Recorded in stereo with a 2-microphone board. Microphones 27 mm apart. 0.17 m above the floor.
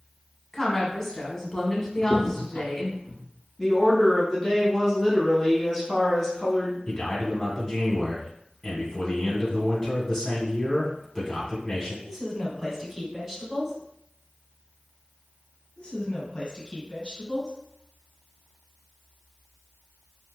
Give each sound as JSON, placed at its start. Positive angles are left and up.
{"t": 0.5, "sound": "a woman speaking", "side_deg": 20, "distance_m": 1.0}
{"t": 2.0, "sound": "a crack", "side_deg": 40, "distance_m": 1.4}
{"t": 3.6, "sound": "a woman speaking", "side_deg": 0, "distance_m": 1.2}
{"t": 6.9, "sound": "a man speaking", "side_deg": 20, "distance_m": 1.0}
{"t": 12.1, "sound": "a woman speaking", "side_deg": -15, "distance_m": 1.1}
{"t": 15.8, "sound": "a woman speaking", "side_deg": 45, "distance_m": 1.9}